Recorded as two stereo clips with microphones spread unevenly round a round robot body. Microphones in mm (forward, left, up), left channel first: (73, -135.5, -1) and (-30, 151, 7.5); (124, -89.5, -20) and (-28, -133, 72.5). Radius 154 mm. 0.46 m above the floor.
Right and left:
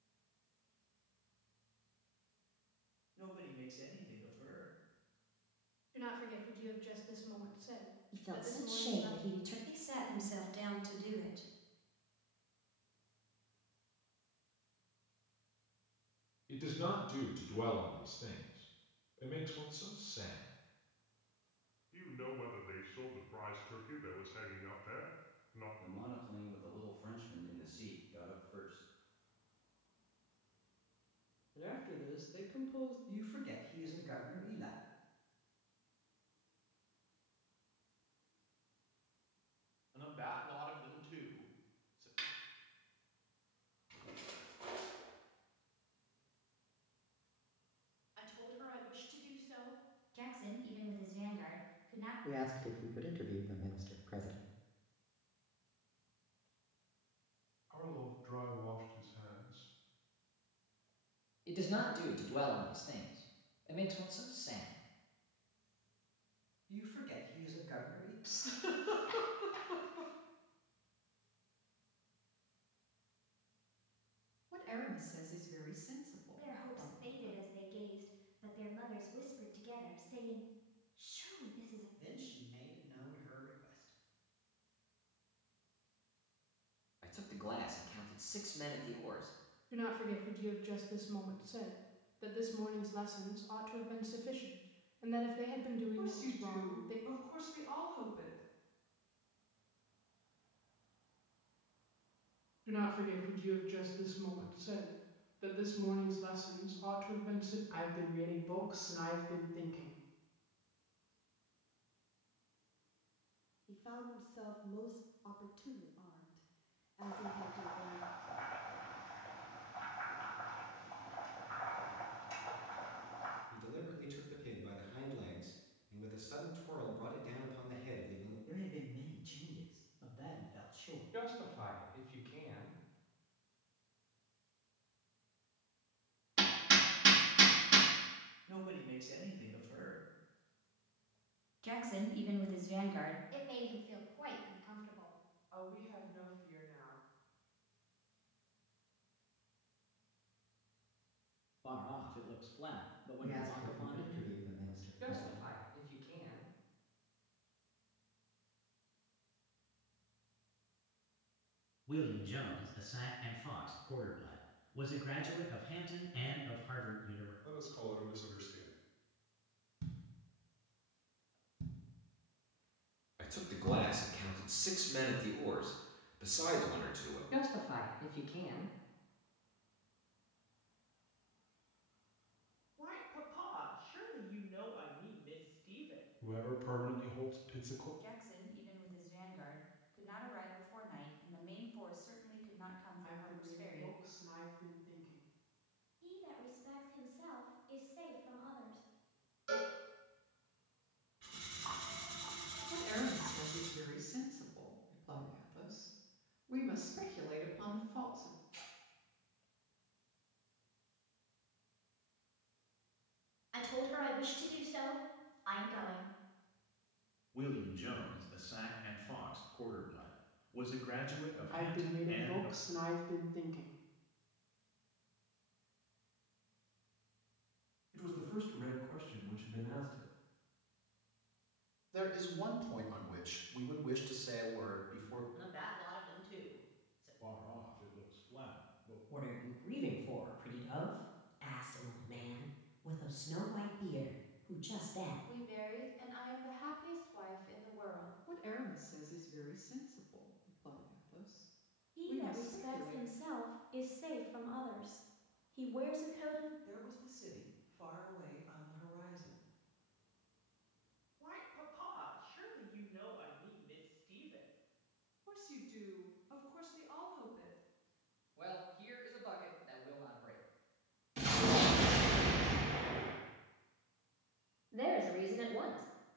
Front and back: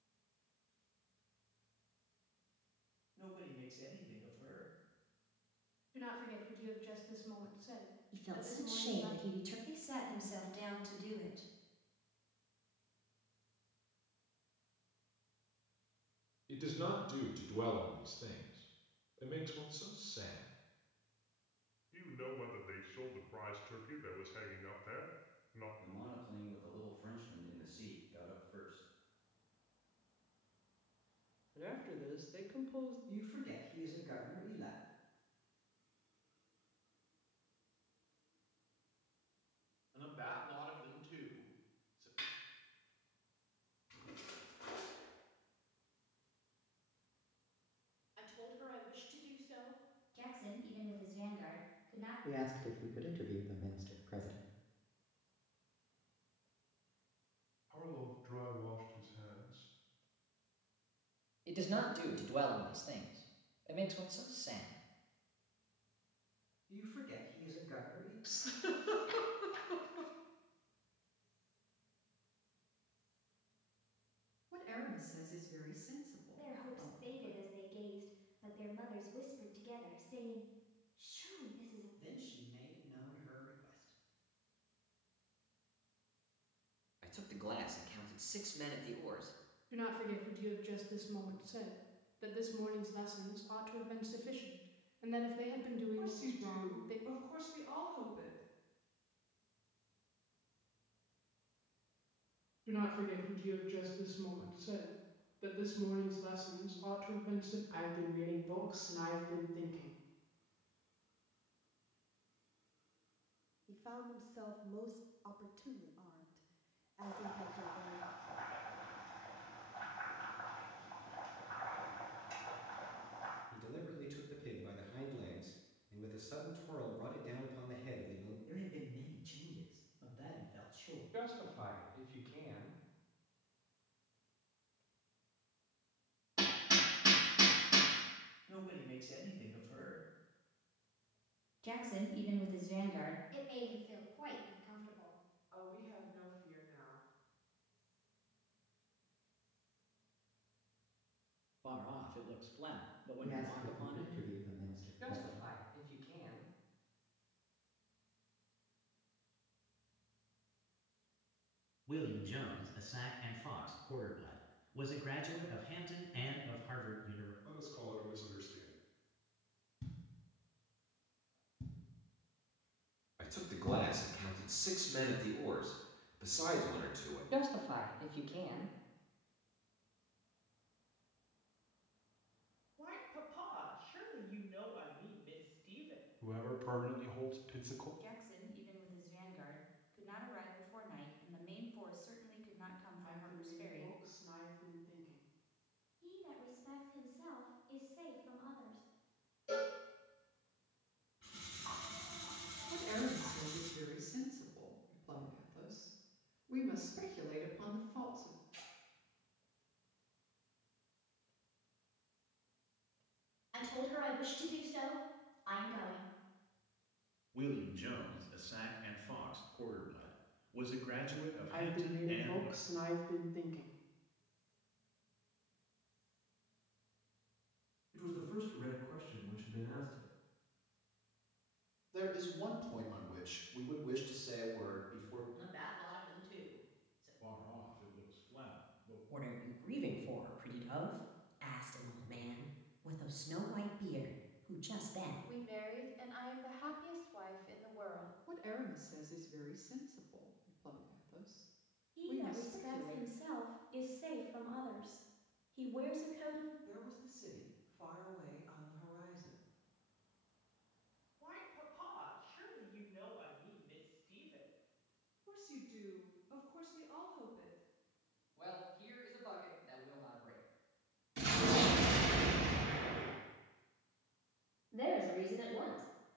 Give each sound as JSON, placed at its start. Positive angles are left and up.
{"t": 3.2, "sound": "a man speaking", "azimuth_deg": 90, "distance_m": 1.5}
{"t": 5.9, "sound": "a woman speaking", "azimuth_deg": 90, "distance_m": 1.6}
{"t": 8.1, "sound": "a woman speaking", "azimuth_deg": 175, "distance_m": 0.7}
{"t": 9.7, "sound": "a woman speaking", "azimuth_deg": 65, "distance_m": 1.2}
{"t": 16.5, "sound": "a man speaking", "azimuth_deg": -65, "distance_m": 1.2}
{"t": 21.9, "sound": "a man speaking", "azimuth_deg": 10, "distance_m": 1.0}
{"t": 25.8, "sound": "a man speaking", "azimuth_deg": 170, "distance_m": 1.4}
{"t": 31.6, "sound": "a woman speaking", "azimuth_deg": -20, "distance_m": 0.8}
{"t": 33.1, "sound": "a man speaking", "azimuth_deg": 150, "distance_m": 1.7}
{"t": 39.9, "sound": "a man speaking", "azimuth_deg": 150, "distance_m": 1.2}
{"t": 42.2, "sound": "a snare drum", "azimuth_deg": 75, "distance_m": 1.2}
{"t": 43.9, "sound": "a splash", "azimuth_deg": 35, "distance_m": 0.5}
{"t": 48.2, "sound": "a woman speaking", "azimuth_deg": 115, "distance_m": 1.7}
{"t": 50.1, "sound": "a woman speaking", "azimuth_deg": 135, "distance_m": 1.4}
{"t": 52.2, "sound": "a man speaking", "azimuth_deg": 20, "distance_m": 0.7}
{"t": 57.7, "sound": "a man speaking", "azimuth_deg": 145, "distance_m": 2.0}
{"t": 61.5, "sound": "a man speaking", "azimuth_deg": -95, "distance_m": 0.8}
{"t": 66.7, "sound": "a man speaking", "azimuth_deg": 90, "distance_m": 2.5}
{"t": 68.2, "sound": "a giggle", "azimuth_deg": 10, "distance_m": 0.8}
{"t": 74.5, "sound": "a woman speaking", "azimuth_deg": 150, "distance_m": 1.3}
{"t": 76.4, "sound": "a woman speaking", "azimuth_deg": 80, "distance_m": 2.0}
{"t": 82.0, "sound": "a man speaking", "azimuth_deg": 115, "distance_m": 1.8}
{"t": 87.0, "sound": "a man speaking", "azimuth_deg": -135, "distance_m": 0.7}
{"t": 89.7, "sound": "a woman speaking", "azimuth_deg": 180, "distance_m": 0.7}
{"t": 96.0, "sound": "a woman speaking", "azimuth_deg": 155, "distance_m": 1.8}
{"t": 102.7, "sound": "a woman speaking", "azimuth_deg": 105, "distance_m": 1.1}
{"t": 107.7, "sound": "a woman speaking", "azimuth_deg": -160, "distance_m": 1.8}
{"t": 113.7, "sound": "a woman speaking", "azimuth_deg": -30, "distance_m": 0.7}
{"t": 117.0, "sound": "boiling", "azimuth_deg": 170, "distance_m": 1.7}
{"t": 123.5, "sound": "a man speaking", "azimuth_deg": 65, "distance_m": 1.5}
{"t": 128.5, "sound": "a man speaking", "azimuth_deg": 180, "distance_m": 1.2}
{"t": 131.1, "sound": "a man speaking", "azimuth_deg": 165, "distance_m": 1.8}
{"t": 136.4, "sound": "hammering", "azimuth_deg": 90, "distance_m": 0.6}
{"t": 138.5, "sound": "a man speaking", "azimuth_deg": 95, "distance_m": 1.9}
{"t": 141.6, "sound": "a woman speaking", "azimuth_deg": 110, "distance_m": 0.9}
{"t": 143.3, "sound": "a woman speaking", "azimuth_deg": 125, "distance_m": 1.6}
{"t": 145.5, "sound": "a woman speaking", "azimuth_deg": 85, "distance_m": 2.5}
{"t": 151.6, "sound": "a man speaking", "azimuth_deg": -95, "distance_m": 0.7}
{"t": 153.2, "sound": "a man speaking", "azimuth_deg": 140, "distance_m": 1.7}
{"t": 155.0, "sound": "a man speaking", "azimuth_deg": 80, "distance_m": 1.5}
{"t": 161.9, "sound": "a man speaking", "azimuth_deg": -20, "distance_m": 1.5}
{"t": 167.4, "sound": "a man speaking", "azimuth_deg": 110, "distance_m": 1.7}
{"t": 169.8, "sound": "a thud", "azimuth_deg": 85, "distance_m": 1.2}
{"t": 173.2, "sound": "a man speaking", "azimuth_deg": 75, "distance_m": 1.1}
{"t": 177.3, "sound": "a man speaking", "azimuth_deg": -70, "distance_m": 0.7}
{"t": 182.8, "sound": "a woman speaking", "azimuth_deg": 170, "distance_m": 1.3}
{"t": 186.2, "sound": "a man speaking", "azimuth_deg": -45, "distance_m": 0.9}
{"t": 188.0, "sound": "a woman speaking", "azimuth_deg": 15, "distance_m": 0.9}
{"t": 193.0, "sound": "a woman speaking", "azimuth_deg": 90, "distance_m": 1.9}
{"t": 196.0, "sound": "a woman speaking", "azimuth_deg": 105, "distance_m": 1.9}
{"t": 199.5, "sound": "a cowbell", "azimuth_deg": 75, "distance_m": 1.9}
{"t": 201.2, "sound": "cutlery clinking", "azimuth_deg": 95, "distance_m": 1.1}
{"t": 202.7, "sound": "a woman speaking", "azimuth_deg": 145, "distance_m": 1.2}
{"t": 208.5, "sound": "tearing paper", "azimuth_deg": 170, "distance_m": 0.9}
{"t": 213.5, "sound": "a woman speaking", "azimuth_deg": 120, "distance_m": 2.5}
{"t": 217.3, "sound": "a man speaking", "azimuth_deg": -145, "distance_m": 0.8}
{"t": 221.5, "sound": "a woman speaking", "azimuth_deg": 40, "distance_m": 0.7}
{"t": 227.9, "sound": "a man speaking", "azimuth_deg": 160, "distance_m": 2.0}
{"t": 231.9, "sound": "a man speaking", "azimuth_deg": 120, "distance_m": 1.2}
{"t": 235.3, "sound": "a man speaking", "azimuth_deg": -160, "distance_m": 1.8}
{"t": 237.2, "sound": "a man speaking", "azimuth_deg": 175, "distance_m": 1.3}
{"t": 239.1, "sound": "a woman speaking", "azimuth_deg": -120, "distance_m": 0.8}
{"t": 245.3, "sound": "a woman speaking", "azimuth_deg": -35, "distance_m": 0.9}
{"t": 248.3, "sound": "a woman speaking", "azimuth_deg": -45, "distance_m": 0.7}
{"t": 252.0, "sound": "a woman speaking", "azimuth_deg": 165, "distance_m": 1.1}
{"t": 256.6, "sound": "a woman speaking", "azimuth_deg": 55, "distance_m": 1.1}
{"t": 261.2, "sound": "a woman speaking", "azimuth_deg": 95, "distance_m": 2.5}
{"t": 265.3, "sound": "a woman speaking", "azimuth_deg": 115, "distance_m": 1.0}
{"t": 268.4, "sound": "a man speaking", "azimuth_deg": 90, "distance_m": 2.0}
{"t": 271.2, "sound": "an explosion", "azimuth_deg": 170, "distance_m": 0.7}
{"t": 274.7, "sound": "a woman speaking", "azimuth_deg": 75, "distance_m": 0.9}